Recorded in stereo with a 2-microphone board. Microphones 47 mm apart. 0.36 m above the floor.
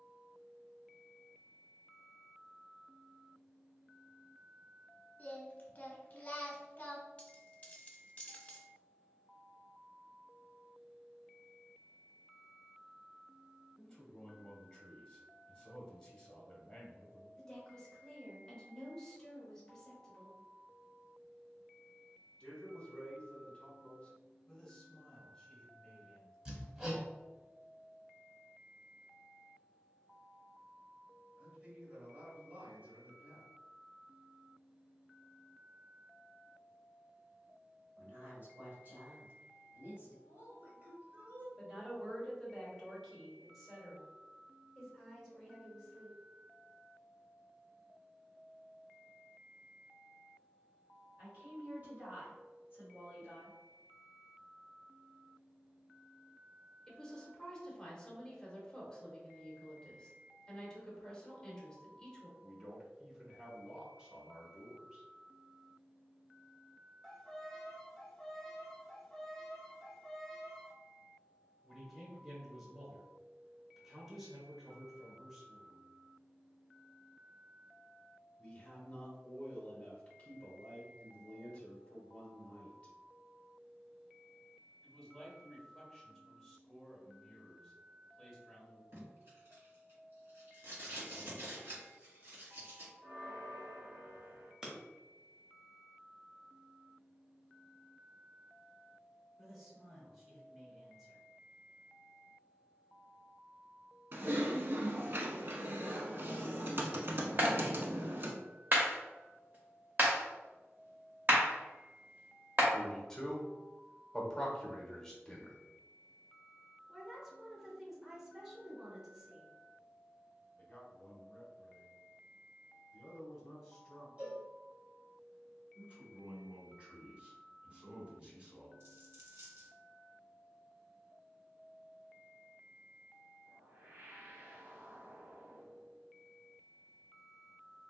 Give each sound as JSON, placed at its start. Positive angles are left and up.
{"t": 5.2, "sound": "singing", "side_deg": 35, "distance_m": 0.8}
{"t": 7.2, "sound": "a dropped coin", "side_deg": 30, "distance_m": 0.5}
{"t": 13.8, "sound": "a man speaking", "side_deg": 20, "distance_m": 0.9}
{"t": 17.4, "sound": "a woman speaking", "side_deg": 15, "distance_m": 1.0}
{"t": 22.4, "sound": "a man speaking", "side_deg": 25, "distance_m": 1.0}
{"t": 24.5, "sound": "a man speaking", "side_deg": 5, "distance_m": 1.9}
{"t": 26.4, "sound": "hammering", "side_deg": -15, "distance_m": 0.9}
{"t": 31.4, "sound": "a man speaking", "side_deg": -30, "distance_m": 1.9}
{"t": 38.0, "sound": "a woman speaking", "side_deg": -40, "distance_m": 1.7}
{"t": 40.2, "sound": "a woman speaking", "side_deg": -45, "distance_m": 1.9}
{"t": 41.6, "sound": "a woman speaking", "side_deg": -10, "distance_m": 1.3}
{"t": 44.8, "sound": "a woman speaking", "side_deg": -10, "distance_m": 1.4}
{"t": 51.2, "sound": "a woman speaking", "side_deg": -35, "distance_m": 1.3}
{"t": 56.9, "sound": "a woman speaking", "side_deg": 20, "distance_m": 0.9}
{"t": 62.4, "sound": "a man speaking", "side_deg": -20, "distance_m": 0.8}
{"t": 67.0, "sound": "a violin", "side_deg": 10, "distance_m": 0.5}
{"t": 71.6, "sound": "a man speaking", "side_deg": -5, "distance_m": 0.9}
{"t": 78.4, "sound": "a man speaking", "side_deg": 20, "distance_m": 0.9}
{"t": 84.8, "sound": "a man speaking", "side_deg": -5, "distance_m": 1.5}
{"t": 88.9, "sound": "tape being pulled", "side_deg": -60, "distance_m": 1.9}
{"t": 93.0, "sound": "a bell", "side_deg": -30, "distance_m": 0.9}
{"t": 94.6, "sound": "breaking glass", "side_deg": -15, "distance_m": 0.7}
{"t": 99.4, "sound": "a man speaking", "side_deg": -5, "distance_m": 1.1}
{"t": 104.1, "sound": "typing on a keyboard", "side_deg": -55, "distance_m": 0.6}
{"t": 107.4, "sound": "a clap", "side_deg": -40, "distance_m": 0.8}
{"t": 112.7, "sound": "a man speaking", "side_deg": 15, "distance_m": 0.8}
{"t": 116.9, "sound": "a woman speaking", "side_deg": -10, "distance_m": 0.8}
{"t": 120.6, "sound": "a man speaking", "side_deg": 10, "distance_m": 0.9}
{"t": 124.2, "sound": "a cowbell", "side_deg": -30, "distance_m": 1.0}
{"t": 125.8, "sound": "a man speaking", "side_deg": -25, "distance_m": 1.8}
{"t": 128.8, "sound": "a dropped coin", "side_deg": -65, "distance_m": 0.9}
{"t": 133.5, "sound": "a whoosh", "side_deg": -55, "distance_m": 0.6}